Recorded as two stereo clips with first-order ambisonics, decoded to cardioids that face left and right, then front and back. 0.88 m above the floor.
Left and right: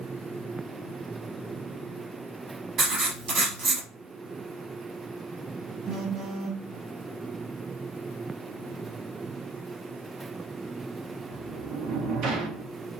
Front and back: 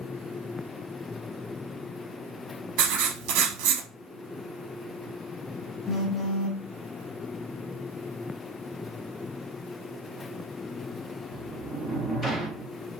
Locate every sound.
2.8 s writing: 155° right, 0.7 m
5.9 s a phone buzzing: 55° right, 0.6 m
11.3 s a sliding door: 80° right, 0.6 m